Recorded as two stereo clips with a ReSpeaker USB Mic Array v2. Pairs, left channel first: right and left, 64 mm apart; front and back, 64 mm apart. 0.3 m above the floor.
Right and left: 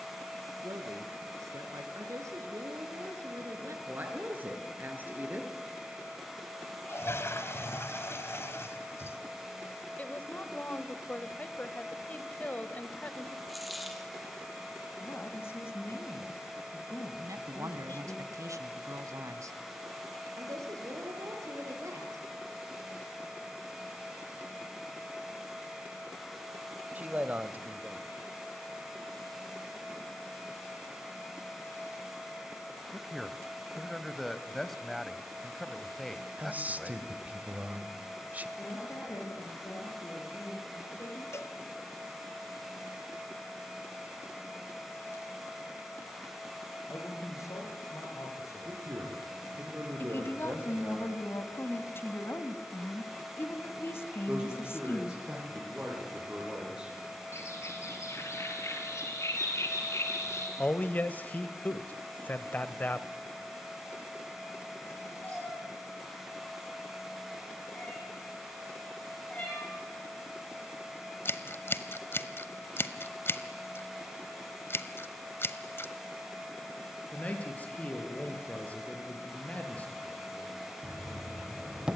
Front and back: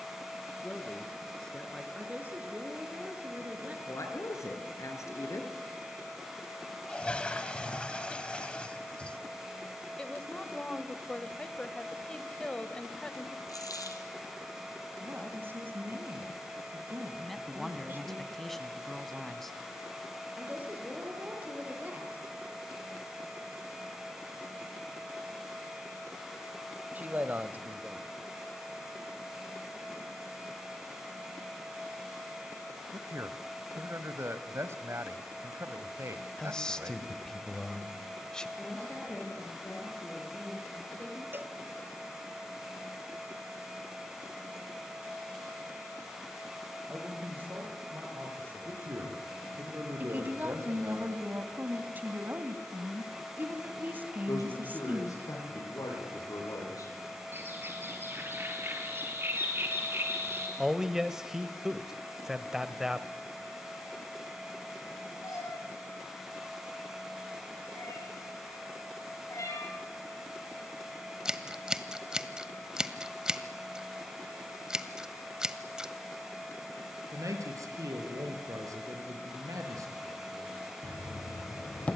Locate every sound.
0.6 s a man speaking: 70° left, 3.5 m; by 1.9 s 80° left, 3.5 m
1.9 s a woman speaking: 120° left, 4 m
3.9 s a woman speaking: 30° left, 4.5 m
6.9 s a toilet flushing: 65° right, 1.8 m
10.0 s a woman speaking: 60° right, 1.4 m
13.5 s a dropped coin: straight ahead, 2.5 m
15.0 s a woman speaking: 130° right, 3 m
17.2 s a man speaking: 85° left, 2 m
20.4 s a woman speaking: 120° left, 6.5 m
26.9 s a man speaking: 140° left, 1.3 m
32.9 s a man speaking: 175° right, 1.3 m
36.4 s a man speaking: 65° left, 1.6 m
38.6 s a woman speaking: 65° right, 6 m
41.3 s a cowbell: 125° right, 0.9 m
46.9 s a man speaking: 125° right, 7 m
48.6 s a man speaking: 140° left, 7 m
50.0 s a woman speaking: 130° right, 2 m
54.3 s a man speaking: 15° left, 9.5 m
57.3 s a bird: 130° right, 4.5 m
60.6 s a man speaking: 105° right, 0.9 m
65.2 s a cat meowing: 25° right, 8.5 m
71.2 s scissors: 105° right, 1.3 m
77.1 s a man speaking: 155° right, 5.5 m
80.8 s knocking: 30° left, 0.7 m